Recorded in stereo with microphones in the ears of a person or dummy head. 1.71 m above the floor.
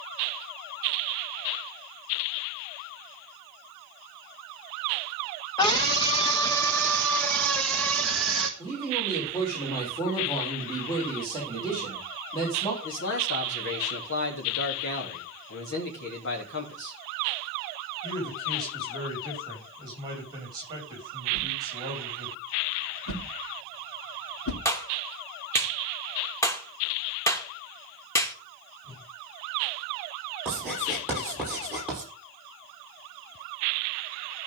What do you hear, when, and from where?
5.6 s a scream: 20° left (ahead or behind), 0.7 m; by 8.5 s 5° left (ahead or behind), 1.8 m
8.6 s a man speaking: 5° left (ahead or behind), 6 m
12.8 s a man speaking: 60° left (ahead or behind), 3 m
18.0 s a man speaking: 25° right (ahead or behind), 5.5 m
21.3 s a whoosh: 75° left (ahead or behind), 3.5 m
24.6 s a clap: 15° left (ahead or behind), 1.6 m
28.8 s a whoosh: 35° left (ahead or behind), 1.2 m
30.4 s writing: 5° right (ahead or behind), 9 m